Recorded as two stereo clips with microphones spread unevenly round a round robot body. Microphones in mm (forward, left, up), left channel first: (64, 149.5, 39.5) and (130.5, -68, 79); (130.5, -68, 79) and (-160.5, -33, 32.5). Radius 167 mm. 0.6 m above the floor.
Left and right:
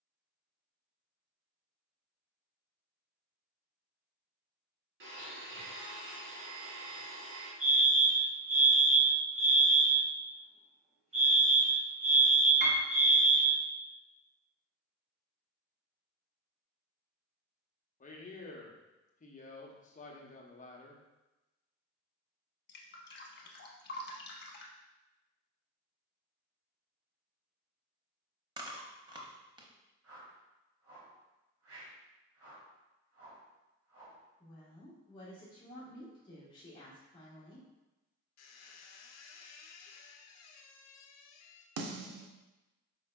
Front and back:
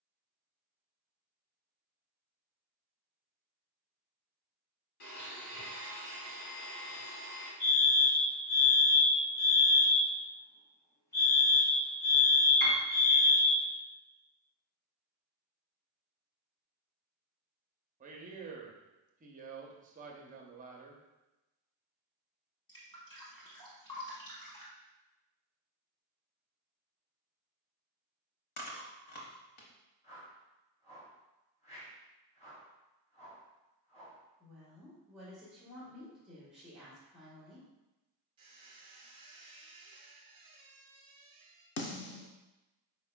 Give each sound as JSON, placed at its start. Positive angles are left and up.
{"t": 5.0, "sound": "a blender", "azimuth_deg": -35, "distance_m": 2.5}
{"t": 7.6, "sound": "a fire alarm", "azimuth_deg": -100, "distance_m": 1.5}
{"t": 12.6, "sound": "a piano", "azimuth_deg": -55, "distance_m": 1.3}
{"t": 18.0, "sound": "a man speaking", "azimuth_deg": 130, "distance_m": 0.8}
{"t": 22.7, "sound": "dripping", "azimuth_deg": 65, "distance_m": 0.8}
{"t": 28.6, "sound": "chewing", "azimuth_deg": -5, "distance_m": 0.9}
{"t": 30.0, "sound": "a whoosh", "azimuth_deg": -80, "distance_m": 1.7}
{"t": 34.4, "sound": "a woman speaking", "azimuth_deg": 105, "distance_m": 1.2}
{"t": 38.4, "sound": "a squeak", "azimuth_deg": 95, "distance_m": 0.5}
{"t": 41.8, "sound": "a snare drum", "azimuth_deg": -60, "distance_m": 0.5}